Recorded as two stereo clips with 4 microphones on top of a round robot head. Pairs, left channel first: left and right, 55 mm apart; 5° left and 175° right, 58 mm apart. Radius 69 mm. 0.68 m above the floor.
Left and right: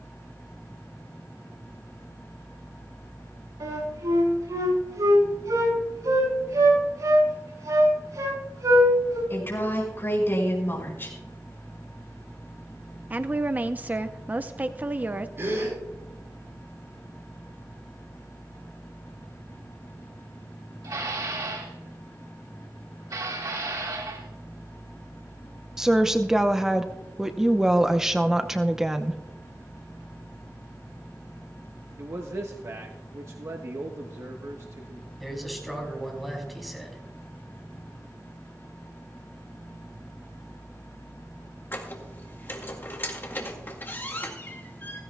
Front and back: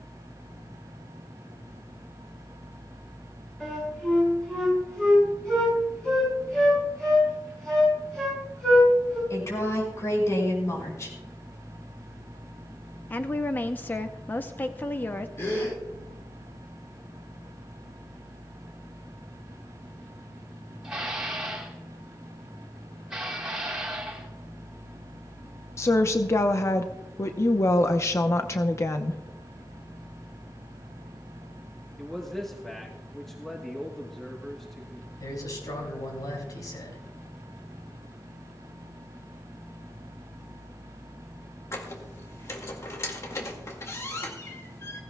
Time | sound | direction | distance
3.6 | a flute | 75° right | 7.5 m
9.3 | a woman speaking | 40° left | 5 m
13.1 | a woman speaking | 40° right | 0.7 m
15.4 | a gasp | 50° right | 6.5 m
20.8 | dishes clattering | 95° right | 3.5 m
25.8 | a woman speaking | 10° right | 0.8 m
32.0 | a man speaking | 80° right | 1.1 m
35.2 | a man speaking | straight ahead | 4.5 m
41.7 | a squeak | 40° left | 2.0 m